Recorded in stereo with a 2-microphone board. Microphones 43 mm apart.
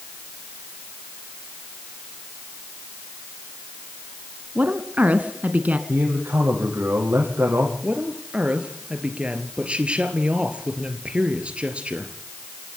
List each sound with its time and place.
4.5 s a woman speaking: 35° right (ahead or behind), 1.8 m
5.9 s a man speaking: 60° right (ahead or behind), 7.5 m
7.8 s a woman speaking: 25° right (ahead or behind), 3.5 m